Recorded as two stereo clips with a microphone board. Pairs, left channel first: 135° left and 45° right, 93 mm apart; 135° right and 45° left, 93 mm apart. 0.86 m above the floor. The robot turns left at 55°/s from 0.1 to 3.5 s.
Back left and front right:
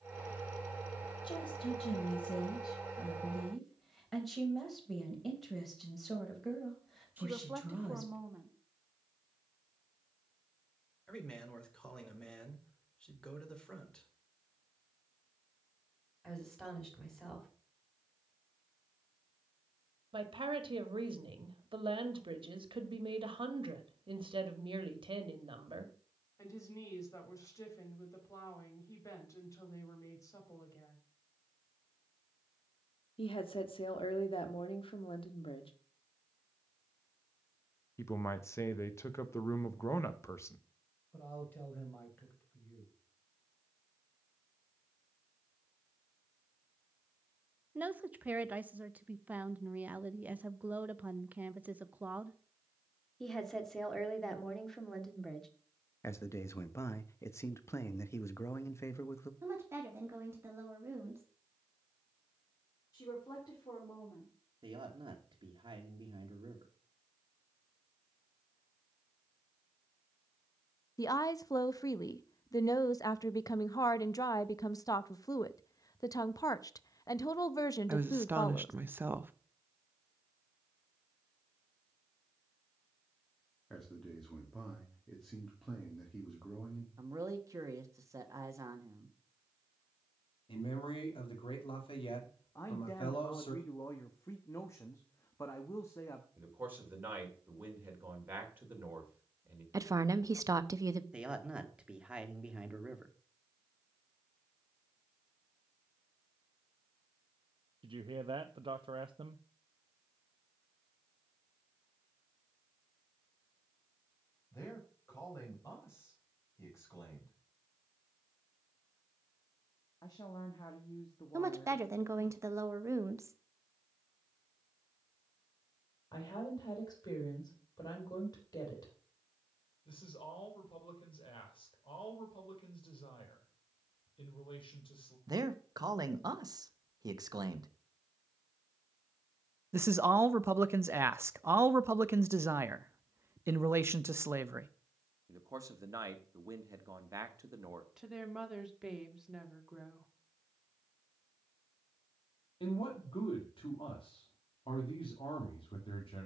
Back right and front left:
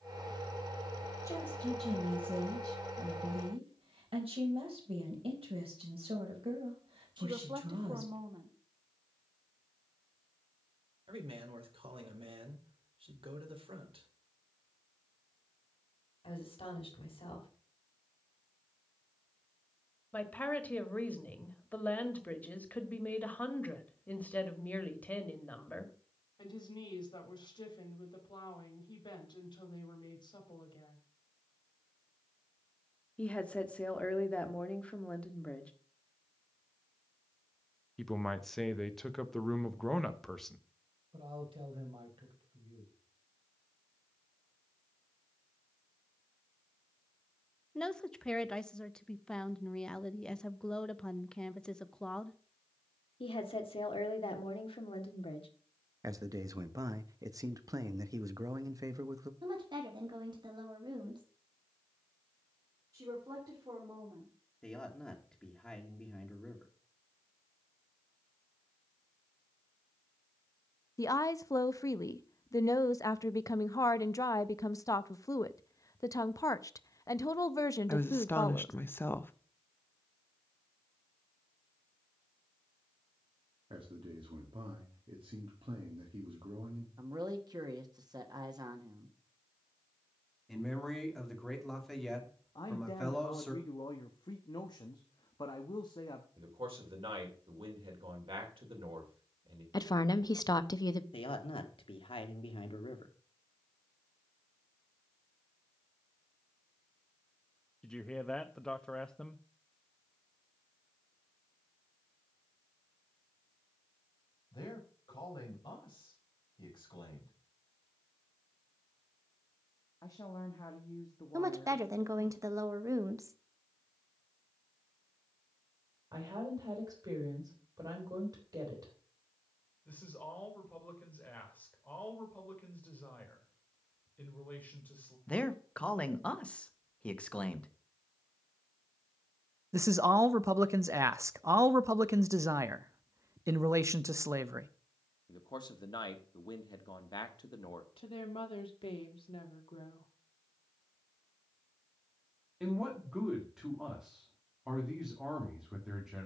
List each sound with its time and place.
1.2 s a woman speaking: 170° left, 4 m; by 8.2 s 45° left, 4 m
7.2 s a woman speaking: 25° left, 1.7 m
11.1 s a man speaking: 55° left, 2.5 m
16.2 s a woman speaking: 140° right, 4.5 m
20.1 s a woman speaking: 65° right, 1.6 m
26.4 s a woman speaking: 170° right, 4 m
33.2 s a woman speaking: 150° left, 1.5 m
38.0 s a man speaking: 140° left, 0.9 m
41.1 s a man speaking: 65° left, 4 m
47.8 s a woman speaking: 75° right, 0.6 m
53.2 s a woman speaking: 140° right, 1.8 m
56.0 s a man speaking: 85° left, 0.9 m
59.4 s a woman speaking: 15° left, 2 m
62.9 s a woman speaking: 90° left, 3 m
64.6 s a man speaking: 55° right, 1.5 m
71.0 s a woman speaking: straight behind, 0.5 m
77.9 s a woman speaking: 95° right, 0.6 m
83.7 s a man speaking: 50° left, 2.0 m
87.0 s a man speaking: 10° left, 1.3 m
90.5 s a man speaking: 135° left, 2.5 m
92.5 s a man speaking: 170° right, 1.0 m
96.4 s a man speaking: 25° left, 2.5 m
99.7 s a woman speaking: 95° right, 0.7 m
101.1 s a man speaking: 125° right, 1.6 m
107.8 s a man speaking: 55° right, 0.6 m
114.5 s a man speaking: 165° right, 5 m
120.0 s a woman speaking: straight behind, 1.3 m
121.3 s a woman speaking: 5° left, 0.9 m
126.1 s a woman speaking: 90° left, 4 m
129.8 s a man speaking: 155° left, 3.5 m
135.3 s a man speaking: 65° right, 1.0 m
139.7 s a man speaking: 5° left, 0.6 m
145.3 s a man speaking: 100° right, 1.3 m
148.0 s a woman speaking: 130° right, 1.7 m
152.6 s a man speaking: 130° left, 2 m